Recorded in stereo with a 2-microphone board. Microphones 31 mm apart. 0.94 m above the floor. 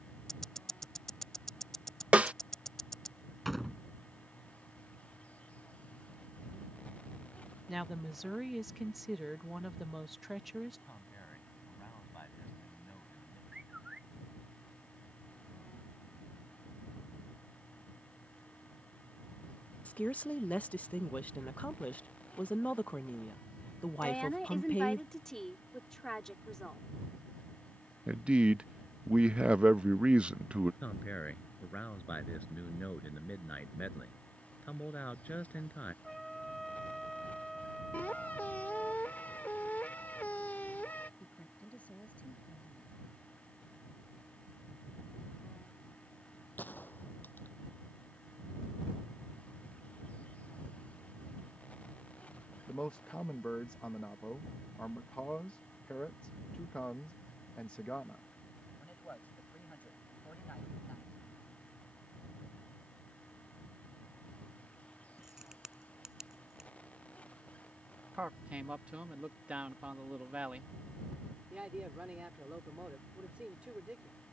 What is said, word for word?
Now the Missouri is considered one of the most treacherous. Tom Barrett, aroused by this and noted. Scarcely less distinguished and accomplished was another Cornelia, the wife Diana of Pompey. Diana is invited to tea with tragic result. Indeed, we have every reason to. Tom Perry, aroused by this new note in the midnight medley, tumbled out just in time. The most common birds on the Napo are macaws, parrots, toucans, and sagana. When it was the three hundred forty-ninth night. Carp came up to him and looked down upon the little valley. The idea of running after a locomotive would have seemed too ridiculous.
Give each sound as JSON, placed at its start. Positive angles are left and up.
{"t": 0.3, "sound": "ticking", "side_deg": 15}
{"t": 2.1, "sound": "a snare drum", "side_deg": -50}
{"t": 3.5, "sound": "a door slam", "side_deg": 5}
{"t": 7.7, "sound": "a woman speaking", "side_deg": -5}
{"t": 10.9, "sound": "a man speaking", "side_deg": 80}
{"t": 13.5, "sound": "a bird", "side_deg": -25}
{"t": 19.9, "sound": "a woman speaking", "side_deg": 50}
{"t": 24.0, "sound": "a woman speaking", "side_deg": 15}
{"t": 28.1, "sound": "a man speaking", "side_deg": -35}
{"t": 30.8, "sound": "a man speaking", "side_deg": 55}
{"t": 36.0, "sound": "a trumpet", "side_deg": 10}
{"t": 37.9, "sound": "a squeak", "side_deg": 75}
{"t": 41.2, "sound": "a woman speaking", "side_deg": 50}
{"t": 46.6, "sound": "a gunshot", "side_deg": 85}
{"t": 52.7, "sound": "a man speaking", "side_deg": 40}
{"t": 58.8, "sound": "a man speaking", "side_deg": 60}
{"t": 65.2, "sound": "a crack", "side_deg": -20}
{"t": 68.1, "sound": "a man speaking", "side_deg": -45}
{"t": 71.5, "sound": "a man speaking", "side_deg": -40}